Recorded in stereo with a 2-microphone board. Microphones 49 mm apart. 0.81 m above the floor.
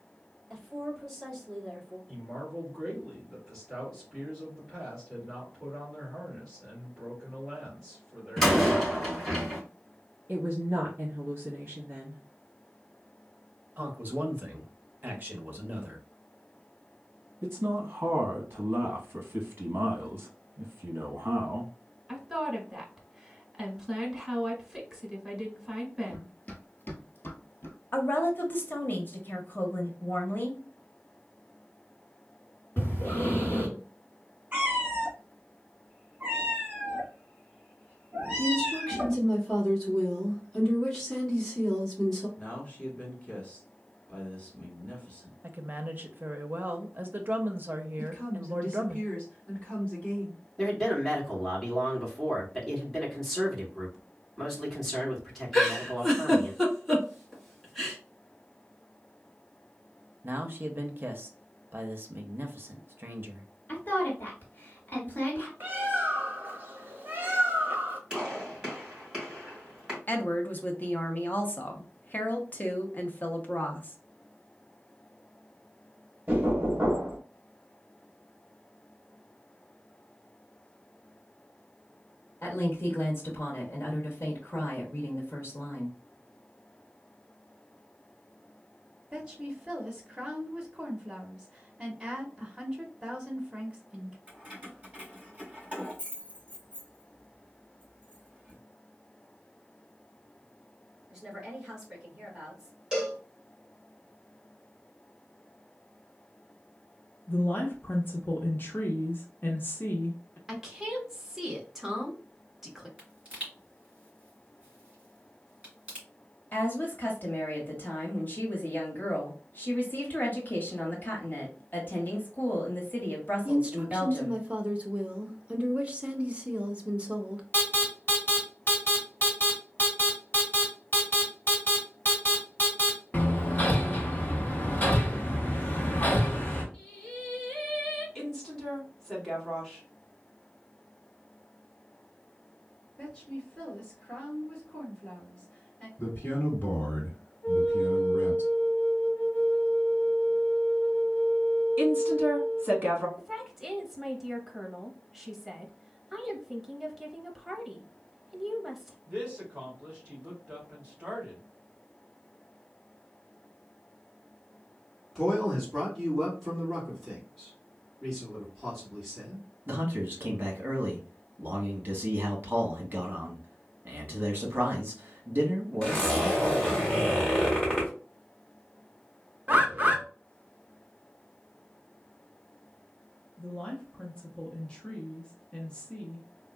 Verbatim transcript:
At four precisely, therefore, he marveled greatly that the stout spears of the past had not put on their harness and broken a lance for their... It was not an hallucination then. Talk was one thing, action was another. It's not hard to laugh for fifty miles, if you know how. I thought of that, and planned how I'd fix it if I didn't find Ben. A relic of the Stone Age, declared Coghlan warmly. The instructions in my father's will, under which Sandy's seal has been so... Now she had been kissed by this magnificent... I can manage it very well, as the Drummonds are here, and Lord Drummond disappears and comes again. There had been a medical lobby long before, but it had been a conservative group, mostly concerned with protecting medical autonomy. Now she had been kissed by this magnificent stranger. I thought of that, and planned... Edward was with the army also. Harold, too, and Philip Ross. At length he glanced upon it and uttered a faint cry at reading the first line. Fetch me Phyllis crowned with cornflowers, and add a hundred thousand francs in. There's never any housebreaking hereabouts. The life principle in trees and sea. I can't see it, Tom. Declick. As was customary at the time when she was a young girl, she received her education on the continent, attending school in the city of Brussels in Belgium. Instructions of my father's will, under which Sandy's seal has been sold. Instanter, said Gavroche. Fetch me Phyllis crowned with cornflowers. The piano barred, the piano raps. Instanter, said Gavroche. The fact is, my dear Colonel, she said, I am thinking of giving a party, and you must... This accomplished, he looked up and started. Toil has brought you up from the ruck of things, Risa would have plausibly said. The hunters came back early, longing to see how Paul had got on, and to their surprise, dinner was... The life principle in trees and sea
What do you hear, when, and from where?
0.5 s a woman speaking: centre (ahead or behind), 2.0 m
2.1 s a man speaking: 5° left (ahead or behind), 1.8 m
8.4 s a door slam: 5° left (ahead or behind), 2 m
10.3 s a woman speaking: 45° right (ahead or behind), 0.9 m
13.8 s a man speaking: 40° right (ahead or behind), 0.9 m
17.4 s a man speaking: 45° right (ahead or behind), 0.8 m
22.1 s a woman speaking: 15° right (ahead or behind), 0.9 m
26.1 s running footsteps: 20° left (ahead or behind), 1.1 m; by 27.8 s 55° left (ahead or behind), 1.3 m
27.9 s a woman speaking: 45° left (ahead or behind), 0.8 m
32.8 s breathing: 50° left (ahead or behind), 1.4 m
34.5 s a cat meowing: 35° right (ahead or behind), 2.0 m
38.4 s a woman speaking: 10° left (ahead or behind), 1.5 m
42.4 s a man speaking: 25° left (ahead or behind), 1.1 m
45.4 s a woman speaking: 45° right (ahead or behind), 0.5 m
48.0 s a woman speaking: 20° left (ahead or behind), 1.8 m
50.6 s a man speaking: 5° left (ahead or behind), 1.6 m
55.5 s a giggle: centre (ahead or behind), 1.2 m
60.2 s a man speaking: 45° right (ahead or behind), 0.5 m
63.7 s a woman speaking: 40° left (ahead or behind), 1.2 m
65.6 s a bird: 45° right (ahead or behind), 0.7 m
68.1 s a gunshot: 15° right (ahead or behind), 2 m
70.1 s a woman speaking: 35° left (ahead or behind), 0.7 m
76.3 s knocking: 35° right (ahead or behind), 0.9 m
82.4 s a woman speaking: 70° left (ahead or behind), 0.8 m
89.1 s a woman speaking: 15° right (ahead or behind), 0.7 m
94.3 s keys jangling: 30° right (ahead or behind), 1.9 m
101.1 s a woman speaking: 15° right (ahead or behind), 1.6 m
102.9 s a cowbell: 15° right (ahead or behind), 1.6 m
107.3 s a woman speaking: 45° left (ahead or behind), 0.7 m
110.5 s a woman speaking: 10° right (ahead or behind), 0.9 m
113.0 s a pop: 25° right (ahead or behind), 2 m
116.5 s a woman speaking: 40° left (ahead or behind), 1.1 m
123.5 s a woman speaking: 30° right (ahead or behind), 0.5 m
127.5 s an alarm: 40° left (ahead or behind), 1.6 m
133.1 s hammering: 35° left (ahead or behind), 0.6 m
136.7 s singing: 10° left (ahead or behind), 1.1 m
138.2 s a woman speaking: 5° left (ahead or behind), 1.6 m
143.0 s a woman speaking: 5° left (ahead or behind), 1.7 m
146.0 s a man speaking: 35° left (ahead or behind), 1.2 m
147.4 s a flute: 30° left (ahead or behind), 0.6 m
151.8 s a woman speaking: 40° right (ahead or behind), 1.3 m
153.2 s a woman speaking: 5° right (ahead or behind), 0.8 m
159.1 s a man speaking: 25° right (ahead or behind), 1.8 m
165.2 s a man speaking: 5° left (ahead or behind), 1.5 m
169.7 s a man speaking: 45° right (ahead or behind), 1.2 m
175.8 s a zipper: 15° left (ahead or behind), 1.5 m
179.5 s a bird: 35° right (ahead or behind), 0.6 m
183.4 s a woman speaking: 20° left (ahead or behind), 0.7 m